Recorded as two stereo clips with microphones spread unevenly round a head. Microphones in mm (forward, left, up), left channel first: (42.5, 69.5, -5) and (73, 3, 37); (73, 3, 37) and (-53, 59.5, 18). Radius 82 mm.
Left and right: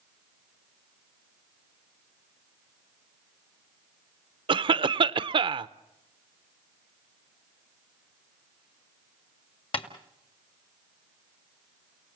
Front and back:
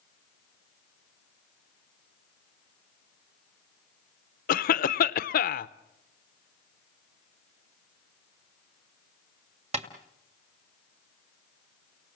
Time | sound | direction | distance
4.5 | a cough | 40° right | 0.8 m
9.7 | tapping | 110° left | 2 m